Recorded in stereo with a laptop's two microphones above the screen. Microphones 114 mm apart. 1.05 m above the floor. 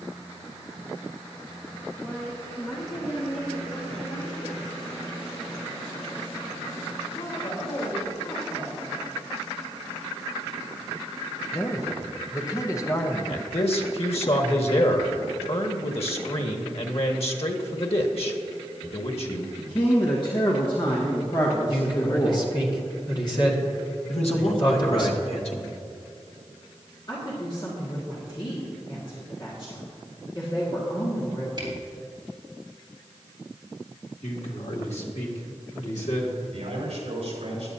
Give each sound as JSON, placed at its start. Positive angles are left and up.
{"t": 2.0, "sound": "a woman speaking", "side_deg": 15, "distance_m": 2.0}
{"t": 7.1, "sound": "a woman speaking", "side_deg": 75, "distance_m": 4.5}
{"t": 11.5, "sound": "a man speaking", "side_deg": 30, "distance_m": 0.8}
{"t": 13.3, "sound": "a man speaking", "side_deg": 60, "distance_m": 1.6}
{"t": 19.6, "sound": "a man speaking", "side_deg": 50, "distance_m": 1.4}
{"t": 21.7, "sound": "a man speaking", "side_deg": 40, "distance_m": 1.6}
{"t": 24.1, "sound": "a man speaking", "side_deg": 60, "distance_m": 1.5}
{"t": 27.1, "sound": "a woman speaking", "side_deg": 40, "distance_m": 1.9}
{"t": 31.6, "sound": "a camera shutter", "side_deg": -40, "distance_m": 3.0}
{"t": 34.2, "sound": "a man speaking", "side_deg": 85, "distance_m": 2.5}
{"t": 36.5, "sound": "a man speaking", "side_deg": -70, "distance_m": 3.5}